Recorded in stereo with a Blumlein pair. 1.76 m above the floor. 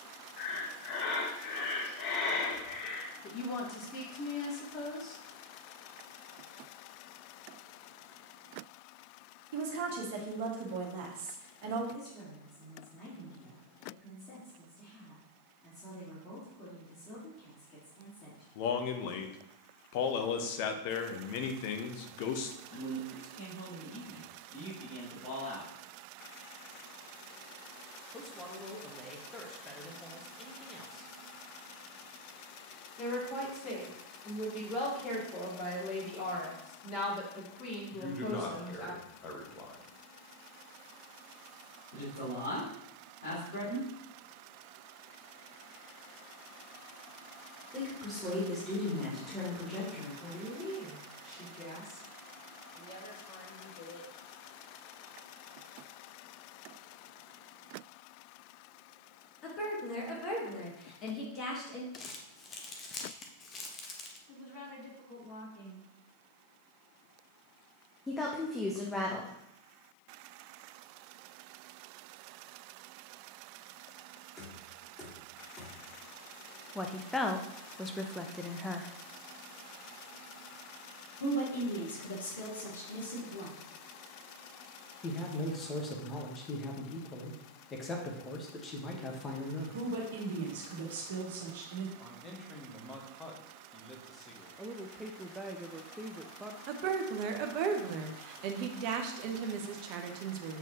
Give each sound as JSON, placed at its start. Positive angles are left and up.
{"t": 0.4, "sound": "breathing", "azimuth_deg": 40, "distance_m": 1.7}
{"t": 3.2, "sound": "a woman speaking", "azimuth_deg": 30, "distance_m": 2.0}
{"t": 9.5, "sound": "a woman speaking", "azimuth_deg": -50, "distance_m": 1.9}
{"t": 11.9, "sound": "a woman speaking", "azimuth_deg": 30, "distance_m": 3.5}
{"t": 18.6, "sound": "a man speaking", "azimuth_deg": 45, "distance_m": 0.8}
{"t": 22.7, "sound": "a man speaking", "azimuth_deg": 45, "distance_m": 4.0}
{"t": 28.1, "sound": "a man speaking", "azimuth_deg": 10, "distance_m": 1.5}
{"t": 33.0, "sound": "a woman speaking", "azimuth_deg": 30, "distance_m": 2.5}
{"t": 37.9, "sound": "a man speaking", "azimuth_deg": 30, "distance_m": 1.7}
{"t": 41.9, "sound": "a man speaking", "azimuth_deg": 55, "distance_m": 3.0}
{"t": 47.7, "sound": "a woman speaking", "azimuth_deg": 15, "distance_m": 3.0}
{"t": 50.2, "sound": "a woman speaking", "azimuth_deg": 35, "distance_m": 2.5}
{"t": 52.7, "sound": "a woman speaking", "azimuth_deg": 50, "distance_m": 3.5}
{"t": 59.4, "sound": "a woman speaking", "azimuth_deg": 30, "distance_m": 2.5}
{"t": 61.9, "sound": "crumpling", "azimuth_deg": 25, "distance_m": 1.1}
{"t": 64.3, "sound": "a woman speaking", "azimuth_deg": 40, "distance_m": 3.5}
{"t": 68.1, "sound": "a woman speaking", "azimuth_deg": 10, "distance_m": 0.9}
{"t": 74.4, "sound": "knocking", "azimuth_deg": 20, "distance_m": 3.0}
{"t": 76.8, "sound": "a woman speaking", "azimuth_deg": 5, "distance_m": 0.8}
{"t": 81.2, "sound": "a woman speaking", "azimuth_deg": 70, "distance_m": 2.5}
{"t": 85.0, "sound": "a man speaking", "azimuth_deg": 20, "distance_m": 1.3}
{"t": 89.7, "sound": "a woman speaking", "azimuth_deg": -60, "distance_m": 1.7}
{"t": 92.0, "sound": "a man speaking", "azimuth_deg": 20, "distance_m": 1.6}
{"t": 94.6, "sound": "a woman speaking", "azimuth_deg": -5, "distance_m": 0.5}
{"t": 96.7, "sound": "a woman speaking", "azimuth_deg": -45, "distance_m": 1.0}